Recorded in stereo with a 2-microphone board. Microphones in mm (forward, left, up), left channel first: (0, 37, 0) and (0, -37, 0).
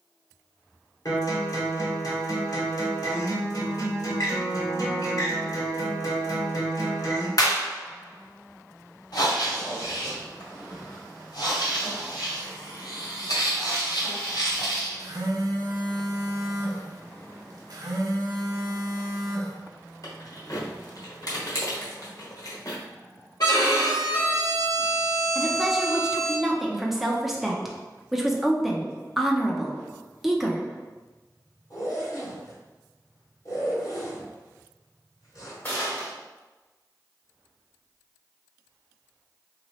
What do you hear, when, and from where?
1.1 s a guitar: 55° left (ahead or behind), 1.7 m
7.4 s a clap: 55° left (ahead or behind), 1.1 m
9.1 s breathing: 80° left, 1.6 m
15.0 s a phone buzzing: 65° right (ahead or behind), 0.8 m
20.0 s keys jangling: 55° left (ahead or behind), 1.2 m
23.4 s a violin: 60° left (ahead or behind), 1.6 m
25.4 s a woman speaking: 5° right (ahead or behind), 0.5 m
31.7 s a zipper: 50° left (ahead or behind), 1.8 m
35.6 s a gunshot: 25° left (ahead or behind), 1.8 m